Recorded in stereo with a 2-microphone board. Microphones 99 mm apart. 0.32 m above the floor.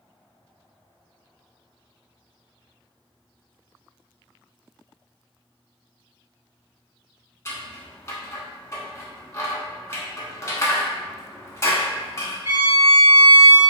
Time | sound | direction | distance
7.5 | scissors | 30° left (ahead or behind) | 0.6 m
12.4 | a violin | 45° right (ahead or behind) | 1.8 m